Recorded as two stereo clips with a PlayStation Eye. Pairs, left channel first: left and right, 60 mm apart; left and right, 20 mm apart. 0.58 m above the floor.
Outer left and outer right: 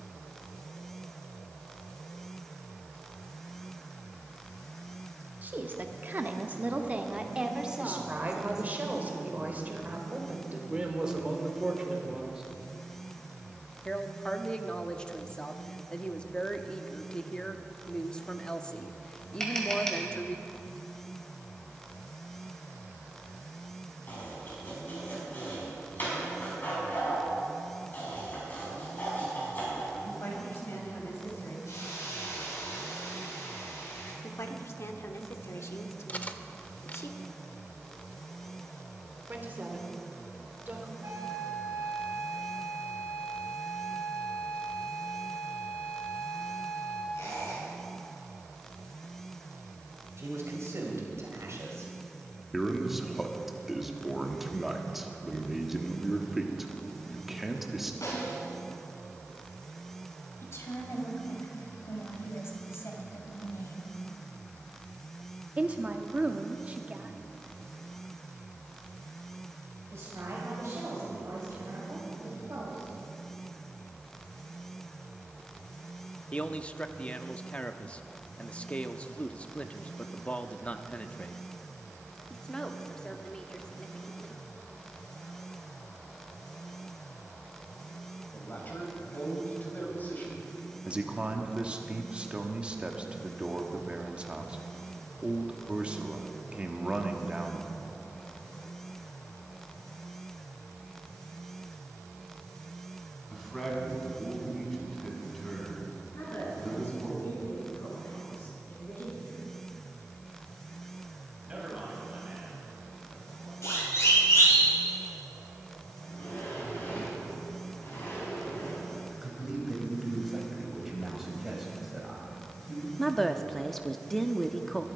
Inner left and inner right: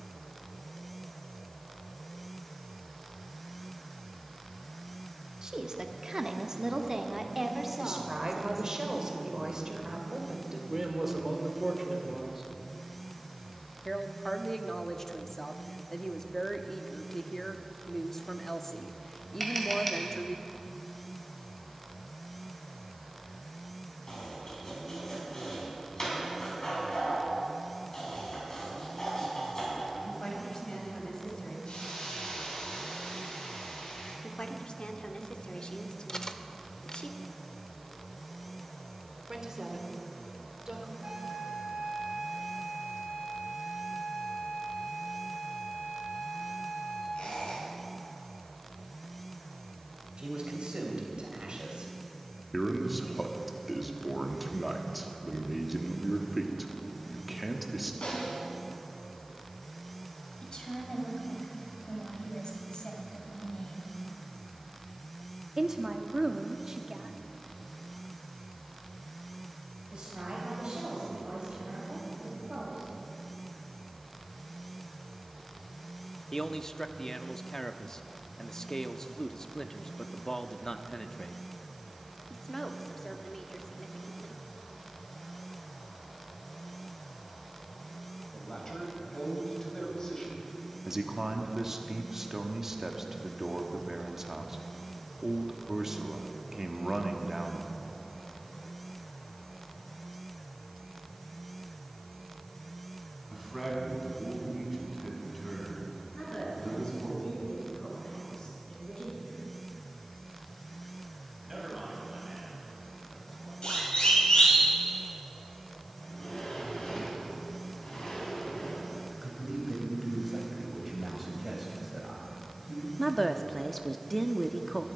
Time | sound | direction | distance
5.4 | a woman speaking | 35° right (ahead or behind) | 1.1 m
7.8 | a woman speaking | 30° right (ahead or behind) | 2 m
10.7 | a man speaking | 15° right (ahead or behind) | 1.8 m
13.8 | a woman speaking | 15° left (ahead or behind) | 0.8 m
19.4 | tapping | 10° left (ahead or behind) | 2.0 m
24.1 | chopping | 35° left (ahead or behind) | 6 m
30.1 | a woman speaking | 45° left (ahead or behind) | 4 m
31.6 | a hiss | 65° left (ahead or behind) | 5.5 m
34.2 | a woman speaking | 55° left (ahead or behind) | 1.2 m
36.1 | cutlery clinking | 30° left (ahead or behind) | 0.7 m
39.3 | a woman speaking | 35° right (ahead or behind) | 2.0 m
41.0 | a flute | 65° right (ahead or behind) | 2 m
47.1 | a squeak | 60° left (ahead or behind) | 5.5 m
50.2 | a man speaking | 60° right (ahead or behind) | 2.5 m
52.5 | a man speaking | 5° right (ahead or behind) | 1.2 m
58.0 | a snare drum | 70° left (ahead or behind) | 5 m
60.4 | a woman speaking | 50° left (ahead or behind) | 2.5 m
65.6 | a woman speaking | 25° right (ahead or behind) | 0.7 m
69.9 | a woman speaking | 60° right (ahead or behind) | 3 m
76.3 | a man speaking | 20° left (ahead or behind) | 0.6 m
82.3 | a woman speaking | 15° left (ahead or behind) | 1.0 m
88.3 | a man speaking | 35° left (ahead or behind) | 4 m
90.8 | a man speaking | 20° right (ahead or behind) | 1.2 m
103.3 | a man speaking | 5° left (ahead or behind) | 3.5 m
106.1 | a woman speaking | 45° left (ahead or behind) | 6 m
111.5 | a man speaking | 25° right (ahead or behind) | 3 m
113.6 | a siren | 60° left (ahead or behind) | 5 m
116.0 | a sliding door | 45° left (ahead or behind) | 4.5 m
119.2 | a man speaking | 5° right (ahead or behind) | 3 m
123.0 | a woman speaking | 5° left (ahead or behind) | 0.6 m